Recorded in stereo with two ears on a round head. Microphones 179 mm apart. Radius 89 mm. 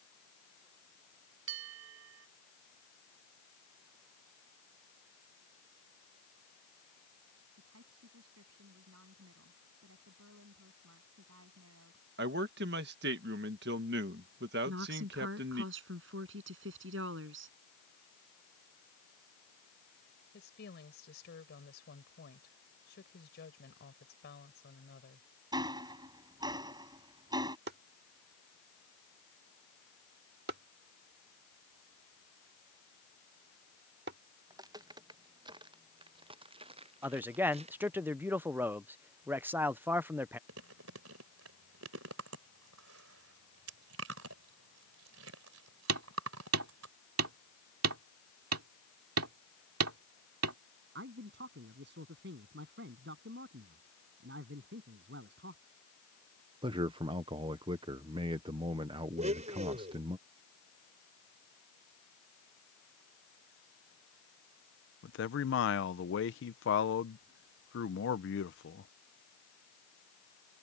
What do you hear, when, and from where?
1.5 s a bell: 70° right (ahead or behind)
7.6 s a woman speaking: 85° right
12.2 s a man speaking: 60° right (ahead or behind)
14.6 s a woman speaking: 70° right (ahead or behind)
20.3 s a woman speaking: 55° left (ahead or behind)
25.5 s ticking: 20° right (ahead or behind)
27.7 s chopping: 55° right (ahead or behind)
34.5 s footsteps: 20° right (ahead or behind); by 38.0 s 35° right (ahead or behind)
37.0 s a man speaking: 10° right (ahead or behind)
40.5 s chewing: 85° right
45.9 s hammering: 85° right
51.0 s a man speaking: 60° right (ahead or behind)
56.6 s a man speaking: 25° right (ahead or behind)
59.2 s a blender: 35° right (ahead or behind)
65.0 s a man speaking: 65° left (ahead or behind)